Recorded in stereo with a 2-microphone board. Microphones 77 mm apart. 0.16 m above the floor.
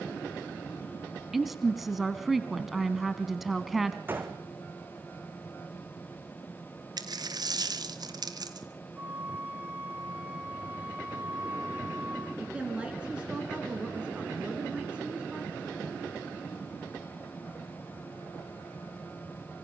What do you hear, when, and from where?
1.3 s a woman speaking: 5° right (ahead or behind), 1.0 m
4.1 s a gunshot: 25° right (ahead or behind), 2.5 m
7.0 s a dropped coin: 65° right (ahead or behind), 2 m
9.0 s a flute: 20° right (ahead or behind), 4.5 m
12.4 s a woman speaking: 15° right (ahead or behind), 2.5 m